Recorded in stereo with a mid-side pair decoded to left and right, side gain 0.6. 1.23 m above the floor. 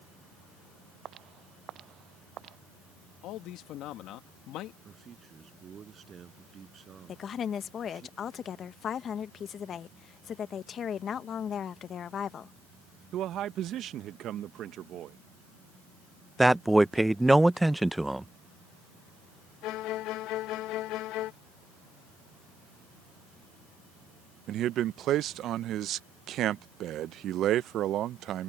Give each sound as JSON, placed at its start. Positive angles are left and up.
{"t": 1.1, "sound": "footsteps", "azimuth_deg": -50}
{"t": 3.2, "sound": "a man speaking", "azimuth_deg": 65}
{"t": 4.8, "sound": "a man speaking", "azimuth_deg": -35}
{"t": 7.1, "sound": "a woman speaking", "azimuth_deg": 45}
{"t": 13.1, "sound": "a man speaking", "azimuth_deg": -55}
{"t": 16.4, "sound": "a man speaking", "azimuth_deg": -5}
{"t": 19.6, "sound": "a violin", "azimuth_deg": 70}
{"t": 24.5, "sound": "a man speaking", "azimuth_deg": -55}